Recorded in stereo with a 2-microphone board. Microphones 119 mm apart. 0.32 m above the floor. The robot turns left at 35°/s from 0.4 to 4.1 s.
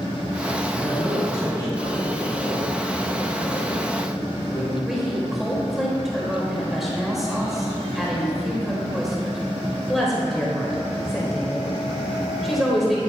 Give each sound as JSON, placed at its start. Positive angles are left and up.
{"t": 0.7, "sound": "a man speaking", "azimuth_deg": 170, "distance_m": 2.5}
{"t": 4.8, "sound": "a woman speaking", "side_deg": 0, "distance_m": 1.5}
{"t": 9.9, "sound": "a woman speaking", "side_deg": 0, "distance_m": 1.2}